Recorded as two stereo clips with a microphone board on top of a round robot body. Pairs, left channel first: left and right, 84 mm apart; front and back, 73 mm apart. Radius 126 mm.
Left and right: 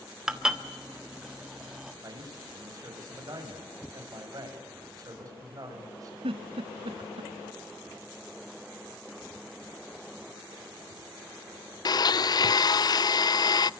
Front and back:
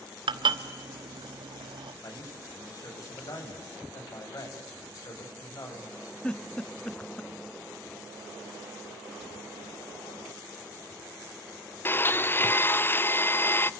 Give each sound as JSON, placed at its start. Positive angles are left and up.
{"t": 0.3, "sound": "dishes clattering", "azimuth_deg": -175, "distance_m": 1.3}
{"t": 2.0, "sound": "a man speaking", "azimuth_deg": -40, "distance_m": 7.0}
{"t": 6.2, "sound": "a giggle", "azimuth_deg": -75, "distance_m": 1.0}
{"t": 11.8, "sound": "a blender", "azimuth_deg": 55, "distance_m": 0.6}